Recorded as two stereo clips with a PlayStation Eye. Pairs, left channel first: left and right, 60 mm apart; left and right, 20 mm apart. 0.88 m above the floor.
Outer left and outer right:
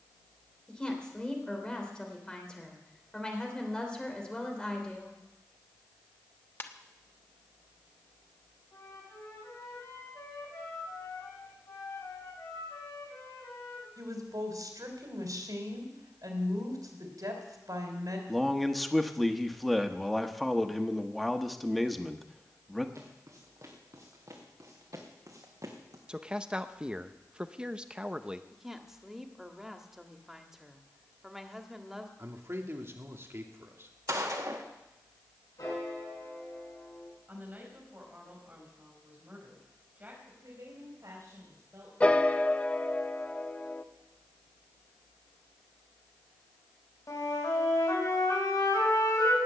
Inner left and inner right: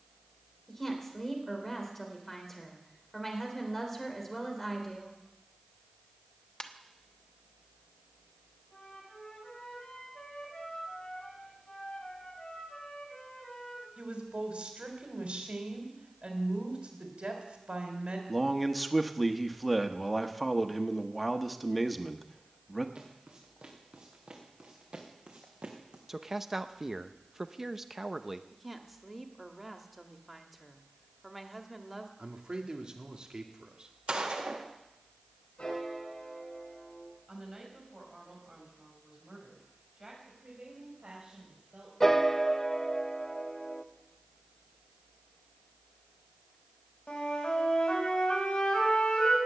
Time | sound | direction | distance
0.7 | a woman speaking | 15° left (ahead or behind) | 3.5 m
6.6 | a ringtone | 40° left (ahead or behind) | 1.2 m
8.7 | a flute | 65° left (ahead or behind) | 5.5 m
14.0 | a woman speaking | 75° right (ahead or behind) | 3.5 m
18.3 | a man speaking | centre (ahead or behind) | 1.1 m
22.9 | footsteps | 55° right (ahead or behind) | 4 m
26.1 | a man speaking | 15° right (ahead or behind) | 0.8 m
28.5 | a woman speaking | 5° right (ahead or behind) | 1.5 m
32.2 | a man speaking | 45° right (ahead or behind) | 1.9 m
34.1 | a gunshot | 65° right (ahead or behind) | 1.8 m
35.6 | a piano | 80° left | 6 m
37.3 | a woman speaking | 25° right (ahead or behind) | 5 m
40.3 | a woman speaking | 60° right (ahead or behind) | 3.5 m
42.0 | a piano | 20° left (ahead or behind) | 0.7 m
47.1 | a flute | 80° left | 4 m